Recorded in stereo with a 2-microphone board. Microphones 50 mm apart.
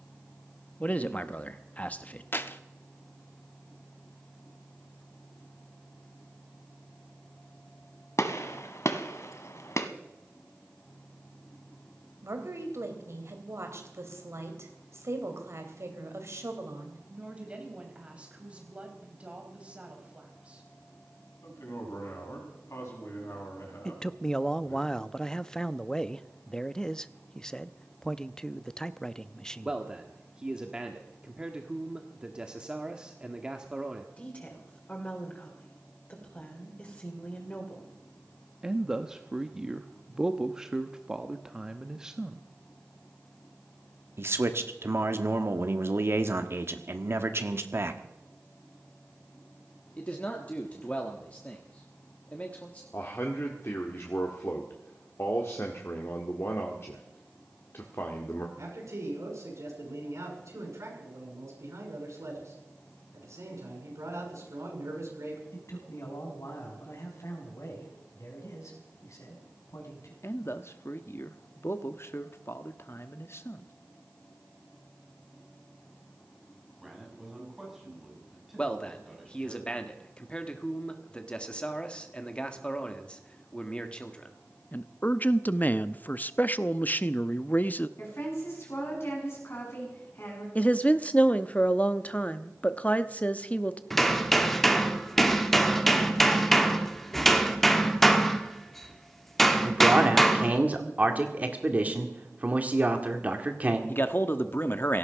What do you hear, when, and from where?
0.8 s a man speaking: 30° left (ahead or behind), 0.9 m
2.3 s keys jangling: 45° left (ahead or behind), 0.8 m
8.2 s a gunshot: 70° left (ahead or behind), 1.3 m
12.2 s a woman speaking: 65° right (ahead or behind), 3 m
17.1 s a woman speaking: 25° right (ahead or behind), 3.5 m
21.4 s a man speaking: 70° left (ahead or behind), 6.5 m
23.9 s a man speaking: 10° left (ahead or behind), 0.5 m
29.6 s a man speaking: 20° right (ahead or behind), 1.1 m
34.2 s a woman speaking: 30° left (ahead or behind), 3 m
38.6 s a man speaking: 15° right (ahead or behind), 0.8 m
44.2 s a man speaking: 55° right (ahead or behind), 1.3 m
50.0 s a man speaking: 30° left (ahead or behind), 1.4 m
52.9 s a man speaking: 55° left (ahead or behind), 1.6 m
58.6 s a man speaking: 75° right (ahead or behind), 7 m
65.5 s a man speaking: 85° left, 4.5 m
70.2 s a man speaking: 55° left (ahead or behind), 0.8 m
76.8 s a man speaking: 5° right (ahead or behind), 6 m
78.6 s a man speaking: 20° left (ahead or behind), 1.5 m
84.7 s a man speaking: 35° left (ahead or behind), 0.6 m
88.0 s a woman speaking: 50° left (ahead or behind), 6.5 m
90.5 s a woman speaking: 30° left (ahead or behind), 0.8 m
93.9 s hammering: 5° left (ahead or behind), 1.2 m
99.6 s a man speaking: 30° right (ahead or behind), 2 m
103.9 s a man speaking: 45° left (ahead or behind), 1.1 m